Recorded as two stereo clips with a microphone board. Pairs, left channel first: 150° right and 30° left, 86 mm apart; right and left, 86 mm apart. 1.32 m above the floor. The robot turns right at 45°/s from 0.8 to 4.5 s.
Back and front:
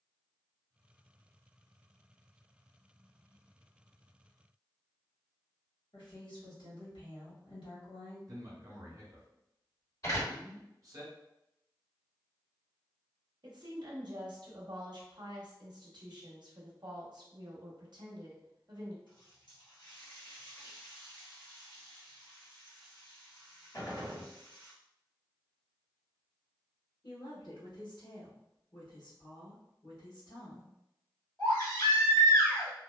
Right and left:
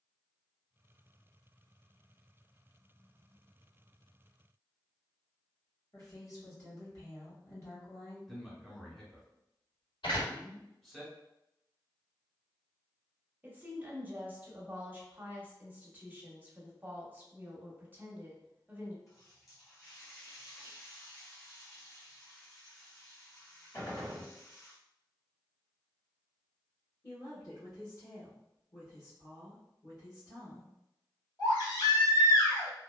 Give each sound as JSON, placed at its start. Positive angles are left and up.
{"t": 5.9, "sound": "a woman speaking", "azimuth_deg": -140, "distance_m": 1.4}
{"t": 8.3, "sound": "a man speaking", "azimuth_deg": -5, "distance_m": 1.1}
{"t": 10.0, "sound": "a door slam", "azimuth_deg": -100, "distance_m": 1.6}
{"t": 13.4, "sound": "a woman speaking", "azimuth_deg": 25, "distance_m": 0.7}
{"t": 19.1, "sound": "a running tap", "azimuth_deg": -140, "distance_m": 1.2}
{"t": 23.7, "sound": "a gunshot", "azimuth_deg": -125, "distance_m": 1.7}
{"t": 27.0, "sound": "a woman speaking", "azimuth_deg": -130, "distance_m": 1.0}
{"t": 31.4, "sound": "a baby crying", "azimuth_deg": -105, "distance_m": 1.4}